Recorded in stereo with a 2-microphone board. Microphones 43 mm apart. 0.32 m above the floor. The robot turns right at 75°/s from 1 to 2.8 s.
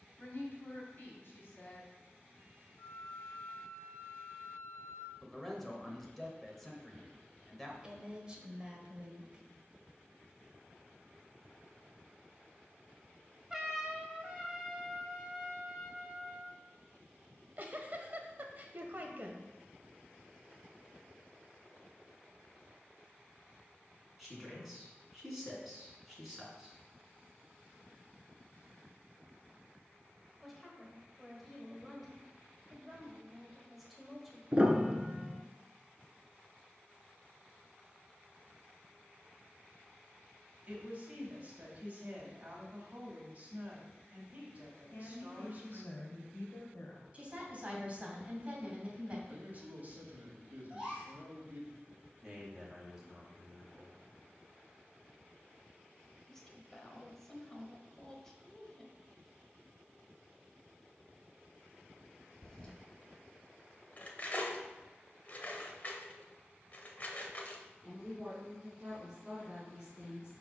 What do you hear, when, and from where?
0.2 s a woman speaking: 50° left (ahead or behind), 2.5 m; by 2.7 s 10° right (ahead or behind), 2.5 m
2.8 s a flute: 85° left, 1.1 m
5.2 s a man speaking: 10° left (ahead or behind), 1.2 m
7.8 s a woman speaking: 20° right (ahead or behind), 1.1 m
13.5 s a trumpet: 10° right (ahead or behind), 1.3 m
17.3 s a giggle: 40° right (ahead or behind), 0.8 m
24.2 s a man speaking: centre (ahead or behind), 3 m
30.4 s a woman speaking: centre (ahead or behind), 1.5 m
34.5 s a piano: 30° right (ahead or behind), 0.7 m
40.7 s a woman speaking: 35° right (ahead or behind), 2.0 m
44.9 s a woman speaking: 55° left (ahead or behind), 1.7 m
47.1 s a woman speaking: 25° right (ahead or behind), 2.5 m
49.3 s a man speaking: 40° right (ahead or behind), 1.7 m
50.7 s a gasp: 15° right (ahead or behind), 3 m
52.2 s a man speaking: 10° right (ahead or behind), 2.5 m
56.3 s a woman speaking: 10° left (ahead or behind), 1.2 m
62.4 s a toilet flushing: 20° left (ahead or behind), 1.8 m
64.0 s cutlery clinking: 40° left (ahead or behind), 0.8 m
67.8 s a woman speaking: 15° right (ahead or behind), 2.5 m